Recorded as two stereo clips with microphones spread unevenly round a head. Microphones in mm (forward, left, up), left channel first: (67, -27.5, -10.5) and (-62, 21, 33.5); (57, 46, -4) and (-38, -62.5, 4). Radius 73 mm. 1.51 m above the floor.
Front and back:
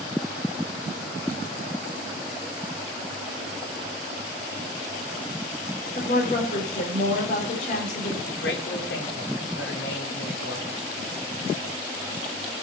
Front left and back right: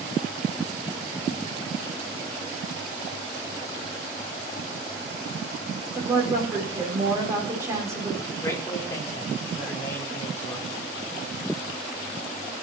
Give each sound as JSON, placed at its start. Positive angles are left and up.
{"t": 6.0, "sound": "a woman speaking", "azimuth_deg": -60, "distance_m": 5.5}
{"t": 8.3, "sound": "a man speaking", "azimuth_deg": -25, "distance_m": 4.0}